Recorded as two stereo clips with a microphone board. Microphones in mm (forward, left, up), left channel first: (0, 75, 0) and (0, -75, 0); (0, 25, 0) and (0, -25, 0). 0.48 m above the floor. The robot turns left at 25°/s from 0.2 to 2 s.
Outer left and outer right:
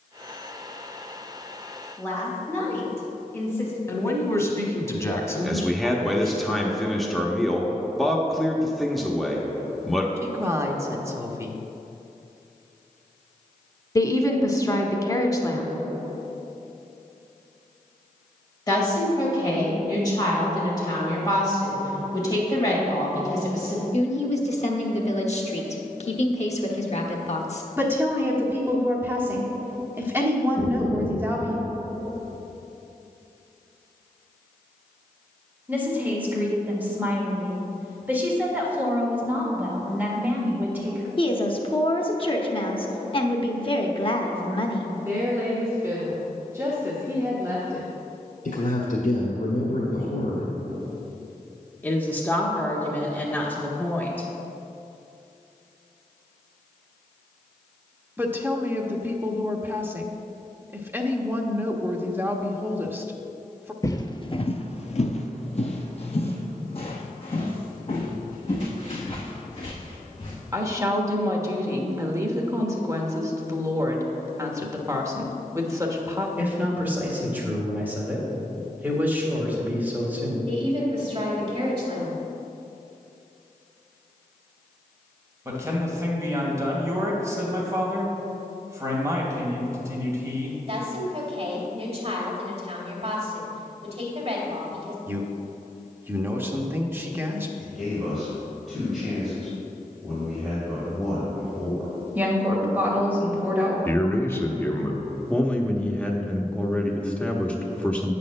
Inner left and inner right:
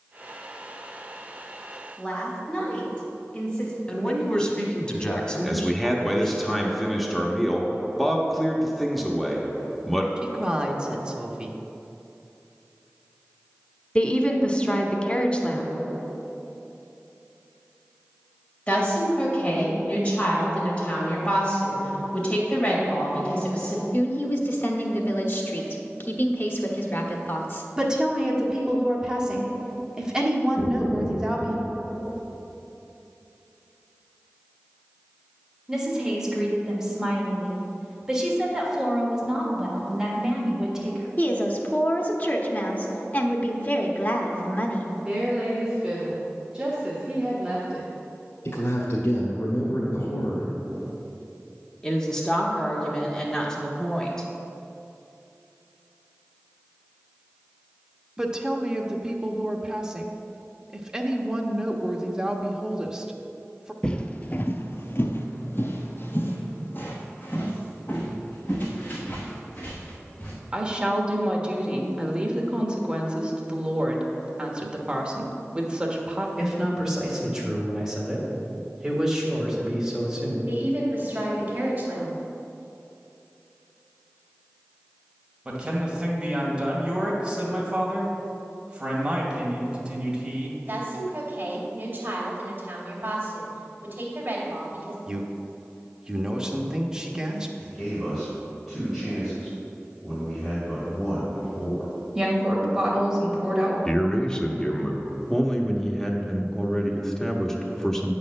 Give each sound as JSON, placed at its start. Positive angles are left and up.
{"t": 2.0, "sound": "a woman speaking", "side_deg": 20, "distance_m": 2.5}
{"t": 3.9, "sound": "a man speaking", "side_deg": 20, "distance_m": 1.2}
{"t": 5.4, "sound": "a man speaking", "side_deg": 0, "distance_m": 0.8}
{"t": 10.2, "sound": "a man speaking", "side_deg": -20, "distance_m": 0.8}
{"t": 13.9, "sound": "a woman speaking", "side_deg": 25, "distance_m": 0.9}
{"t": 18.7, "sound": "a woman speaking", "side_deg": 25, "distance_m": 2.5}
{"t": 23.9, "sound": "a woman speaking", "side_deg": 50, "distance_m": 1.1}
{"t": 27.8, "sound": "a woman speaking", "side_deg": -15, "distance_m": 1.3}
{"t": 30.6, "sound": "knocking", "side_deg": -20, "distance_m": 3.0}
{"t": 35.7, "sound": "a woman speaking", "side_deg": -10, "distance_m": 1.8}
{"t": 41.2, "sound": "a woman speaking", "side_deg": 35, "distance_m": 0.9}
{"t": 45.0, "sound": "a woman speaking", "side_deg": -15, "distance_m": 1.2}
{"t": 48.5, "sound": "a man speaking", "side_deg": 55, "distance_m": 1.1}
{"t": 51.8, "sound": "a woman speaking", "side_deg": 15, "distance_m": 1.4}
{"t": 58.2, "sound": "a woman speaking", "side_deg": -15, "distance_m": 0.8}
{"t": 63.8, "sound": "footsteps", "side_deg": 20, "distance_m": 0.6}
{"t": 70.5, "sound": "a woman speaking", "side_deg": -20, "distance_m": 1.1}
{"t": 76.4, "sound": "a man speaking", "side_deg": -10, "distance_m": 1.7}
{"t": 80.5, "sound": "a woman speaking", "side_deg": -35, "distance_m": 2.5}
{"t": 85.5, "sound": "a man speaking", "side_deg": -20, "distance_m": 2.0}
{"t": 90.7, "sound": "a woman speaking", "side_deg": -45, "distance_m": 2.5}
{"t": 95.1, "sound": "a man speaking", "side_deg": -15, "distance_m": 0.8}
{"t": 97.6, "sound": "a man speaking", "side_deg": 0, "distance_m": 3.0}
{"t": 102.2, "sound": "a woman speaking", "side_deg": -10, "distance_m": 2.0}
{"t": 103.8, "sound": "a man speaking", "side_deg": 15, "distance_m": 0.7}
{"t": 105.3, "sound": "a man speaking", "side_deg": 10, "distance_m": 0.9}